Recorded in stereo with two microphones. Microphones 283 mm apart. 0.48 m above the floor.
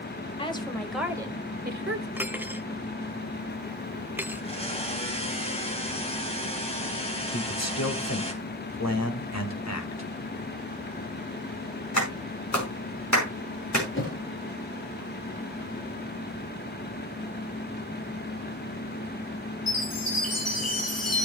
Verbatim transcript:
As for my garden, it hurts. He could still think, plan, and act.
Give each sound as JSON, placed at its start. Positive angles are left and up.
{"t": 0.4, "sound": "a woman speaking", "side_deg": 20, "distance_m": 2.0}
{"t": 2.2, "sound": "cutlery clinking", "side_deg": -5, "distance_m": 1.0}
{"t": 4.4, "sound": "a blender", "side_deg": 20, "distance_m": 3.0}
{"t": 7.3, "sound": "a man speaking", "side_deg": 65, "distance_m": 2.0}
{"t": 12.0, "sound": "a clap", "side_deg": 75, "distance_m": 5.0}
{"t": 13.9, "sound": "a thud", "side_deg": 45, "distance_m": 3.5}
{"t": 19.7, "sound": "a chime", "side_deg": 60, "distance_m": 5.0}